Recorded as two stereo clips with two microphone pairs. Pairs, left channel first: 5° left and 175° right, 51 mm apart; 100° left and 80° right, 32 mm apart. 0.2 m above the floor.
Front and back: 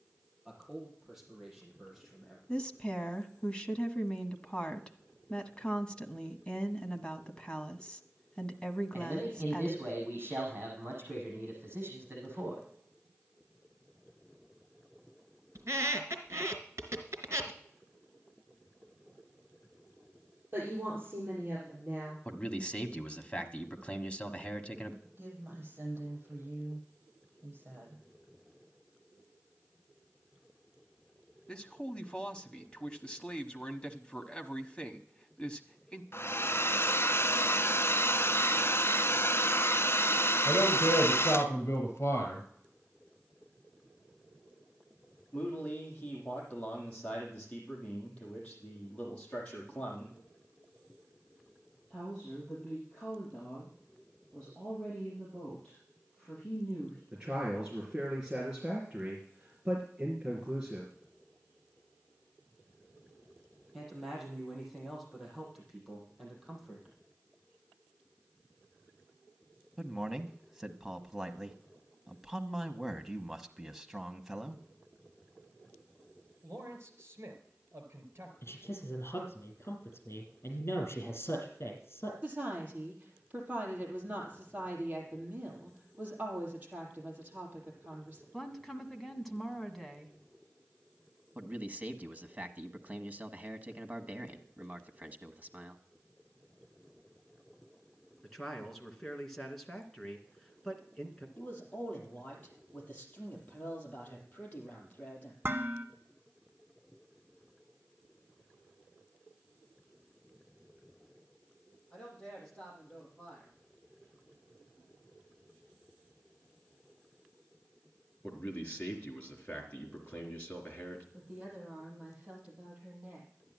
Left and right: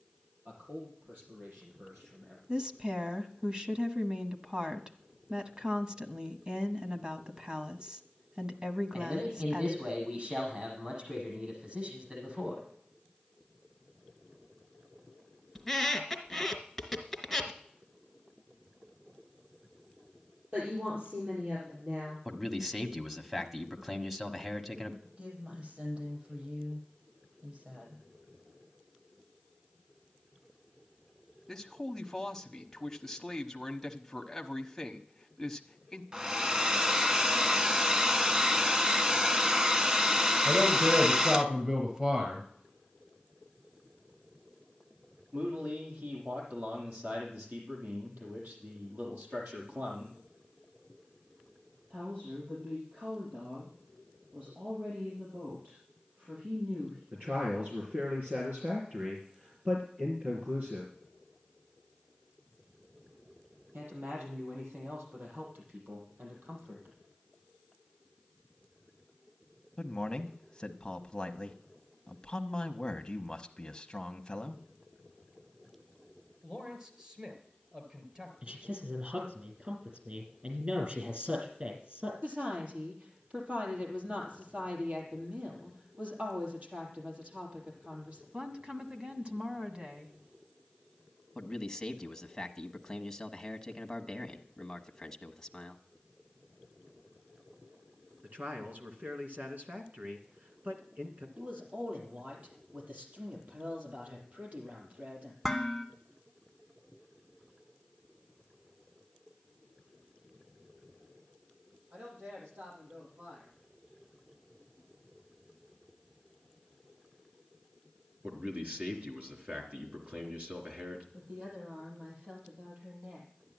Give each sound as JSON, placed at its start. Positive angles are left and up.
{"t": 0.5, "sound": "a man speaking", "azimuth_deg": -95, "distance_m": 5.5}
{"t": 2.5, "sound": "a woman speaking", "azimuth_deg": -55, "distance_m": 1.3}
{"t": 8.9, "sound": "a man speaking", "azimuth_deg": -130, "distance_m": 7.5}
{"t": 15.6, "sound": "a squeak", "azimuth_deg": -170, "distance_m": 1.9}
{"t": 20.5, "sound": "a woman speaking", "azimuth_deg": -125, "distance_m": 5.5}
{"t": 22.2, "sound": "a man speaking", "azimuth_deg": -10, "distance_m": 1.3}
{"t": 25.0, "sound": "a woman speaking", "azimuth_deg": -130, "distance_m": 7.0}
{"t": 31.5, "sound": "a man speaking", "azimuth_deg": 40, "distance_m": 1.0}
{"t": 36.1, "sound": "a hair dryer", "azimuth_deg": -15, "distance_m": 0.8}
{"t": 40.5, "sound": "a man speaking", "azimuth_deg": -30, "distance_m": 3.0}
{"t": 45.3, "sound": "a man speaking", "azimuth_deg": -60, "distance_m": 6.0}
{"t": 51.9, "sound": "a woman speaking", "azimuth_deg": -75, "distance_m": 6.5}
{"t": 57.1, "sound": "a man speaking", "azimuth_deg": -105, "distance_m": 3.5}
{"t": 63.7, "sound": "a man speaking", "azimuth_deg": -90, "distance_m": 6.5}
{"t": 69.8, "sound": "a man speaking", "azimuth_deg": 120, "distance_m": 1.0}
{"t": 76.4, "sound": "a man speaking", "azimuth_deg": -140, "distance_m": 3.5}
{"t": 78.4, "sound": "a man speaking", "azimuth_deg": -30, "distance_m": 5.0}
{"t": 82.2, "sound": "a woman speaking", "azimuth_deg": -120, "distance_m": 5.0}
{"t": 88.3, "sound": "a woman speaking", "azimuth_deg": -85, "distance_m": 1.9}
{"t": 91.3, "sound": "a man speaking", "azimuth_deg": 165, "distance_m": 1.2}
{"t": 98.2, "sound": "a man speaking", "azimuth_deg": -80, "distance_m": 2.5}
{"t": 101.4, "sound": "a man speaking", "azimuth_deg": -55, "distance_m": 5.0}
{"t": 105.4, "sound": "dishes clattering", "azimuth_deg": -170, "distance_m": 1.4}
{"t": 111.9, "sound": "a man speaking", "azimuth_deg": -70, "distance_m": 8.0}
{"t": 118.2, "sound": "a man speaking", "azimuth_deg": -55, "distance_m": 4.0}
{"t": 121.1, "sound": "a woman speaking", "azimuth_deg": -105, "distance_m": 7.5}